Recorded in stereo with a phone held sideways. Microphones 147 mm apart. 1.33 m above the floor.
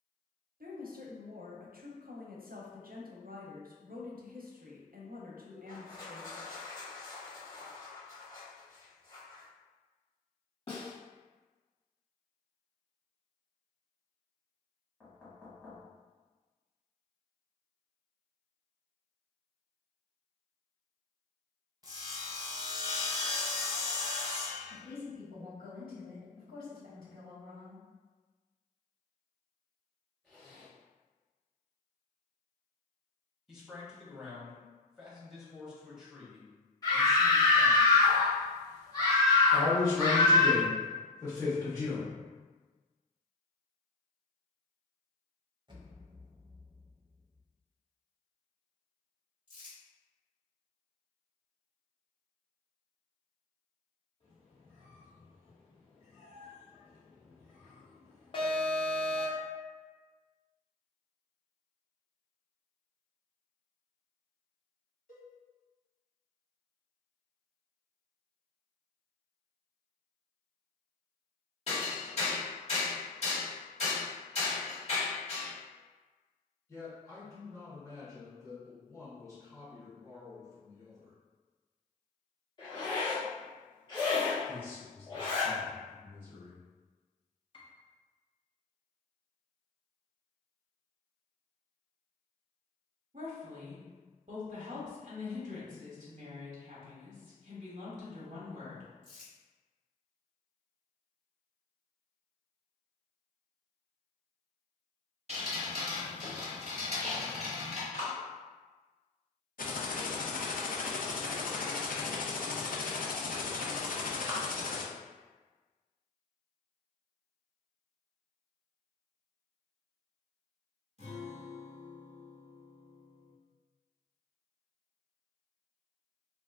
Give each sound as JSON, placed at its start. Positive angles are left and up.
{"t": 0.6, "sound": "a woman speaking", "side_deg": -80, "distance_m": 0.6}
{"t": 5.7, "sound": "crushing", "side_deg": 30, "distance_m": 2.0}
{"t": 10.7, "sound": "a snare drum", "side_deg": 50, "distance_m": 1.6}
{"t": 15.0, "sound": "knocking", "side_deg": 10, "distance_m": 1.9}
{"t": 21.8, "sound": "sawing", "side_deg": -25, "distance_m": 0.6}
{"t": 24.7, "sound": "a woman speaking", "side_deg": 75, "distance_m": 1.7}
{"t": 30.2, "sound": "a zipper", "side_deg": 5, "distance_m": 2.0}
{"t": 33.5, "sound": "a man speaking", "side_deg": -5, "distance_m": 1.0}
{"t": 36.8, "sound": "a scream", "side_deg": 25, "distance_m": 1.2}
{"t": 39.5, "sound": "a man speaking", "side_deg": 25, "distance_m": 1.6}
{"t": 45.7, "sound": "an explosion", "side_deg": -35, "distance_m": 0.6}
{"t": 49.5, "sound": "crumpling", "side_deg": 55, "distance_m": 2.0}
{"t": 54.2, "sound": "a squeak", "side_deg": 40, "distance_m": 1.3}
{"t": 58.3, "sound": "an alarm", "side_deg": 35, "distance_m": 0.7}
{"t": 65.1, "sound": "a cowbell", "side_deg": 75, "distance_m": 1.3}
{"t": 71.7, "sound": "hammering", "side_deg": 45, "distance_m": 1.4}
{"t": 76.7, "sound": "a man speaking", "side_deg": 20, "distance_m": 1.4}
{"t": 82.6, "sound": "a zipper", "side_deg": 30, "distance_m": 1.5}
{"t": 84.5, "sound": "a man speaking", "side_deg": 15, "distance_m": 1.0}
{"t": 87.5, "sound": "a piano", "side_deg": 35, "distance_m": 0.5}
{"t": 93.1, "sound": "a woman speaking", "side_deg": -60, "distance_m": 0.7}
{"t": 99.0, "sound": "crumpling", "side_deg": 60, "distance_m": 1.7}
{"t": 105.3, "sound": "dripping", "side_deg": -50, "distance_m": 0.8}
{"t": 107.9, "sound": "a clap", "side_deg": 55, "distance_m": 1.7}
{"t": 109.6, "sound": "typing on a keyboard", "side_deg": 75, "distance_m": 0.5}
{"t": 114.2, "sound": "a clap", "side_deg": -15, "distance_m": 0.7}
{"t": 121.0, "sound": "a guitar", "side_deg": -45, "distance_m": 1.0}